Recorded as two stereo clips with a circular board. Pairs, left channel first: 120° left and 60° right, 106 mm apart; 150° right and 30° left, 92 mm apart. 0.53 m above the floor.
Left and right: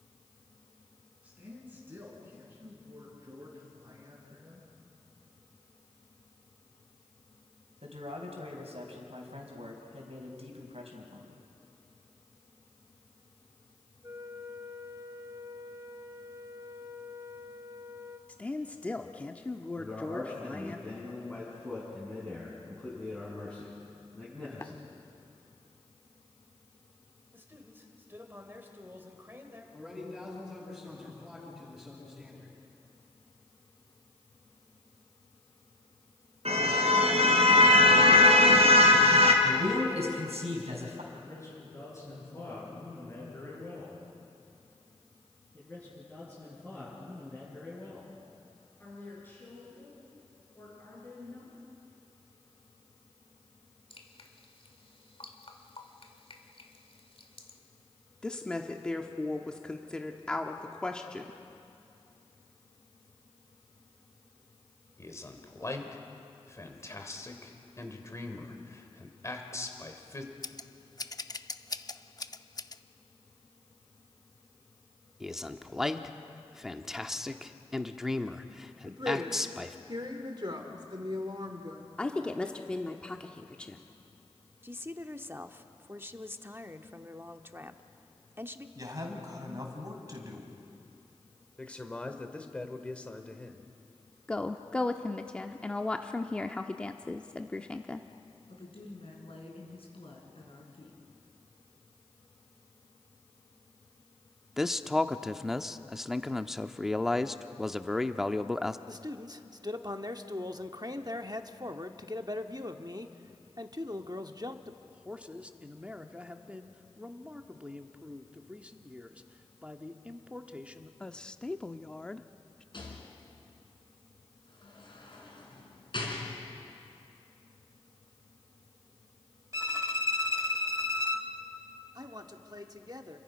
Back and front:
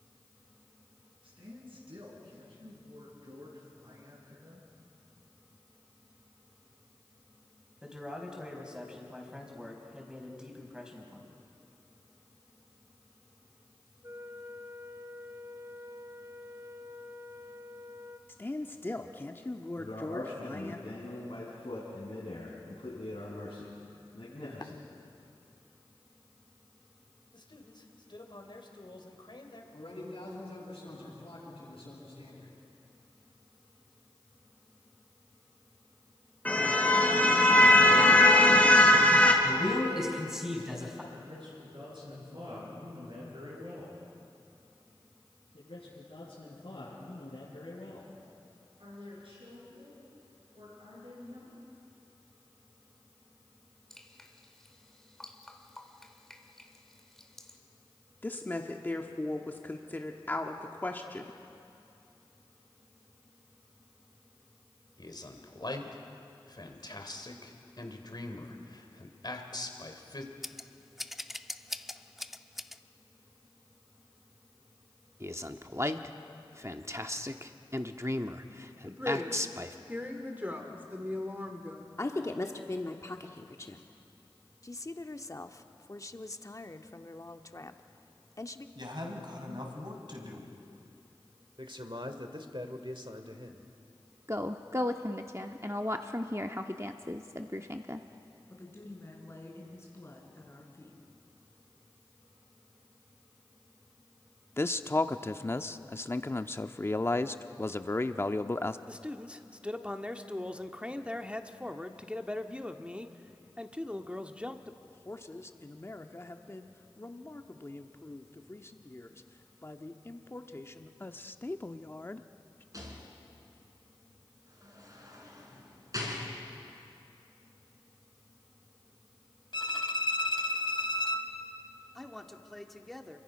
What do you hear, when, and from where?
1.2 s a man speaking: 15° left, 5.5 m; by 4.7 s 5° right, 10 m
7.8 s a man speaking: 50° right, 4 m
14.0 s a flute: 15° right, 1.1 m
18.3 s a man speaking: straight behind, 0.9 m
19.8 s a man speaking: 160° right, 5 m
24.6 s tapping: straight behind, 0.7 m
27.3 s a man speaking: 125° right, 3 m
29.7 s a man speaking: 150° right, 9 m
36.5 s a car horn: 75° right, 3.5 m
39.4 s a man speaking: 55° right, 4.5 m
41.1 s a man speaking: 60° left, 9.5 m
45.5 s a man speaking: 165° right, 6 m
48.8 s a woman speaking: 50° left, 8 m
53.9 s dripping: 125° left, 1.7 m
58.2 s a woman speaking: 170° right, 1.0 m
65.0 s a man speaking: straight behind, 2.5 m
70.4 s scissors: 115° left, 0.5 m
75.2 s a man speaking: 25° left, 0.9 m
78.8 s a woman speaking: 35° right, 1.8 m
82.0 s a woman speaking: 170° right, 1.0 m
84.6 s a woman speaking: 120° right, 0.9 m
88.8 s a man speaking: 5° right, 4 m
91.6 s a man speaking: 45° left, 1.6 m
94.3 s a woman speaking: 50° left, 0.7 m
98.5 s a woman speaking: 150° left, 5 m
104.6 s a man speaking: 145° right, 0.7 m
108.9 s a man speaking: 40° right, 1.0 m
114.9 s a man speaking: 125° right, 1.0 m
121.0 s a woman speaking: 170° right, 0.7 m
122.7 s a rattle: 80° left, 3.5 m
129.5 s a violin: 120° right, 1.6 m
131.9 s a man speaking: 65° right, 1.3 m